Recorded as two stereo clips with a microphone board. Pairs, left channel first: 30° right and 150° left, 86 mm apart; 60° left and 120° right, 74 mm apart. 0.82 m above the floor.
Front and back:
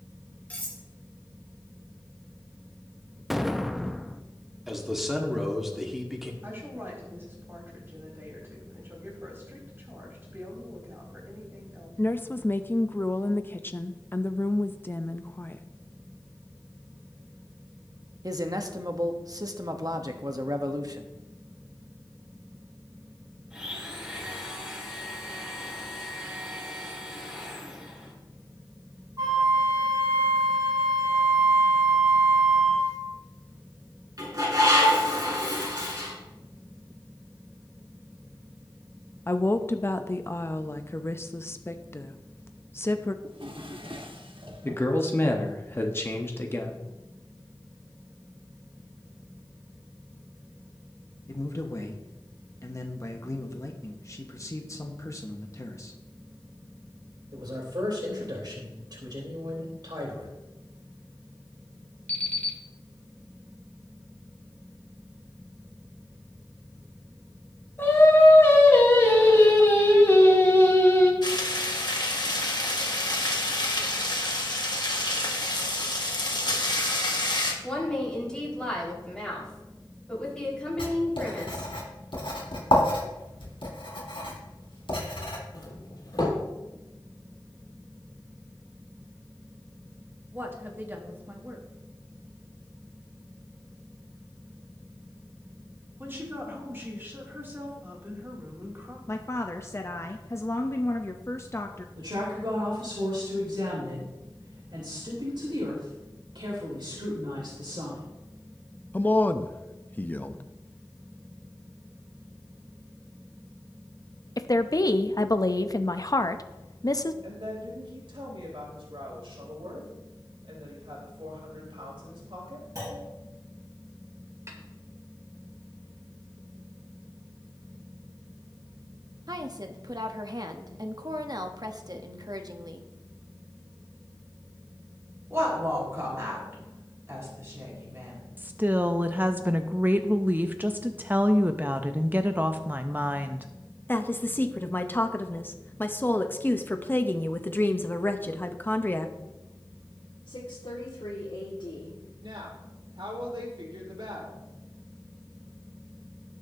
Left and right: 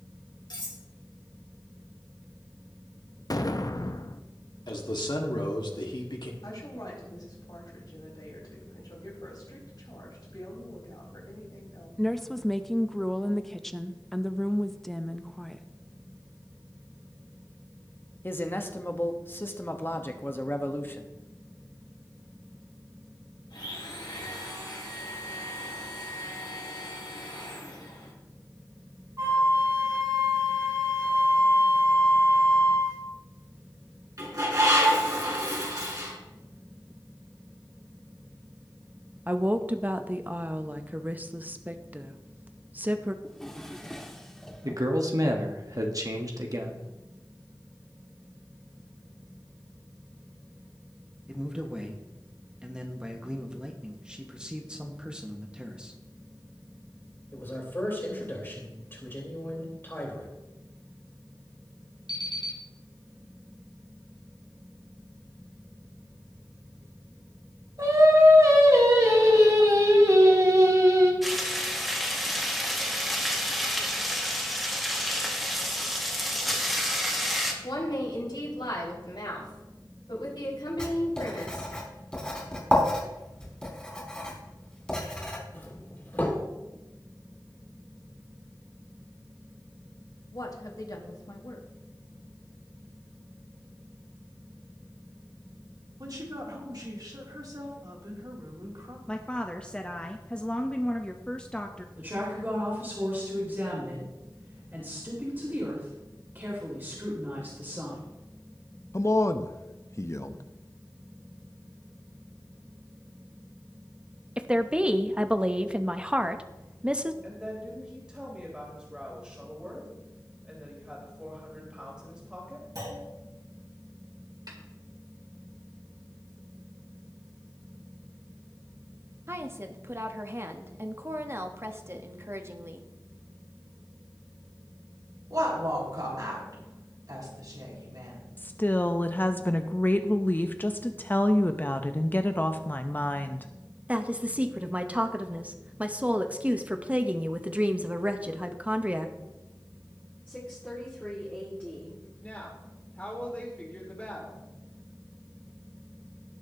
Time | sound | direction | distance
0.5 | cutlery clinking | 45° left | 3 m
3.3 | an explosion | 65° left | 0.6 m
4.7 | a man speaking | 65° left | 1.8 m
6.4 | a woman speaking | 90° left | 4 m
12.0 | a woman speaking | 20° right | 0.5 m
18.2 | a man speaking | 115° left | 1.1 m
23.5 | a blender | 70° left | 6 m
29.2 | a flute | 165° right | 4 m
34.2 | a bird | 160° right | 4.5 m
39.3 | a woman speaking | 70° right | 0.6 m
43.2 | a drawer | 145° left | 1.1 m
44.6 | a man speaking | 90° right | 1.1 m
51.3 | a man speaking | 50° right | 1.2 m
57.3 | a man speaking | 120° left | 3 m
62.1 | an alarm clock | 40° left | 2 m
67.8 | singing | 90° right | 2.5 m
71.2 | frying | 30° right | 1.6 m
77.6 | a woman speaking | 50° left | 5 m
80.8 | writing | 20° right | 3.5 m
85.5 | a doorbell | straight ahead | 4 m
90.3 | a woman speaking | 90° left | 1.4 m
96.0 | a woman speaking | 145° right | 2.5 m
99.1 | a woman speaking | 5° right | 0.7 m
102.0 | a woman speaking | 175° left | 3.5 m
108.9 | a man speaking | 30° left | 0.7 m
114.4 | a woman speaking | 50° right | 0.6 m
117.2 | a woman speaking | 160° left | 3 m
122.8 | a clunk | 155° right | 5.5 m
124.5 | a snare drum | 155° right | 1.8 m
129.3 | a woman speaking | 175° right | 1.0 m
135.3 | a woman speaking | 150° right | 4.5 m
138.4 | a woman speaking | 100° left | 0.5 m
143.9 | a woman speaking | 70° right | 0.8 m
150.3 | a woman speaking | 15° right | 2 m
152.2 | a woman speaking | 130° left | 2.5 m